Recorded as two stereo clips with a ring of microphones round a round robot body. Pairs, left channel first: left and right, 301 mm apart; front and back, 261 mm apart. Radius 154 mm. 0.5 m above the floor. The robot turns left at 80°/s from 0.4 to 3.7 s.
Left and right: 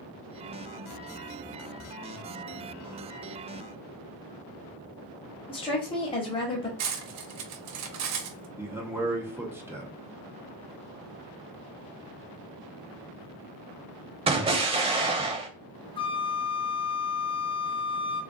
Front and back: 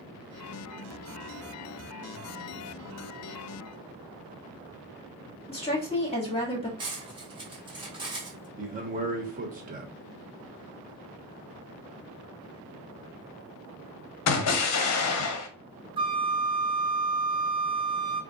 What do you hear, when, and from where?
5.5 s a woman speaking: 40° left, 1.2 m
6.8 s cutlery clinking: 110° right, 0.6 m
8.6 s a man speaking: 165° right, 0.9 m
14.3 s an explosion: 20° right, 0.6 m
16.0 s a flute: 140° left, 0.6 m